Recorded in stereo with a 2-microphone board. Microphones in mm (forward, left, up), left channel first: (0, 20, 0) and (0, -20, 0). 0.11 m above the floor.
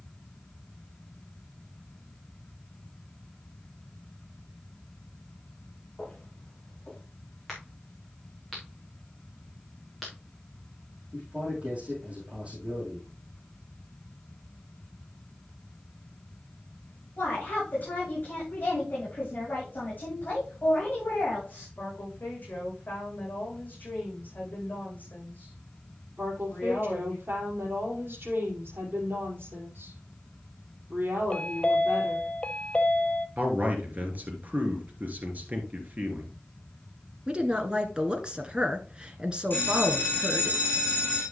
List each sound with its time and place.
6.0 s footsteps: 20° left (ahead or behind), 7 m
7.5 s a crack: 5° left (ahead or behind), 4 m
11.1 s a man speaking: 30° right (ahead or behind), 4.5 m
17.2 s a woman speaking: 50° left (ahead or behind), 6.5 m
21.8 s a woman speaking: 45° left (ahead or behind), 6 m
26.2 s a woman speaking: 65° right (ahead or behind), 4.5 m
31.3 s a chime: 35° left (ahead or behind), 0.7 m
33.4 s a man speaking: 45° right (ahead or behind), 2 m
37.3 s a woman speaking: 25° right (ahead or behind), 1.2 m
39.5 s a bell: 55° left (ahead or behind), 5.5 m